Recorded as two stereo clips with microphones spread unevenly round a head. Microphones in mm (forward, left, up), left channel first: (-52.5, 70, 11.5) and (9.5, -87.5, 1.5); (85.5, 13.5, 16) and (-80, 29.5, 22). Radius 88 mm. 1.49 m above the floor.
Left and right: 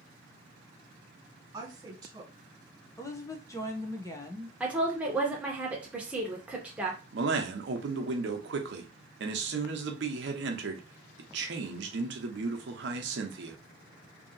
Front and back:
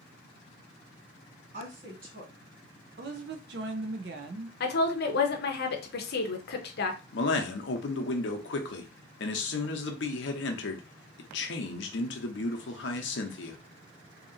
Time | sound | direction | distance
1.5 | a woman speaking | 140° right | 1.6 m
3.0 | a woman speaking | straight behind | 0.6 m
4.6 | a woman speaking | 15° left | 0.7 m
7.1 | a man speaking | 35° right | 0.7 m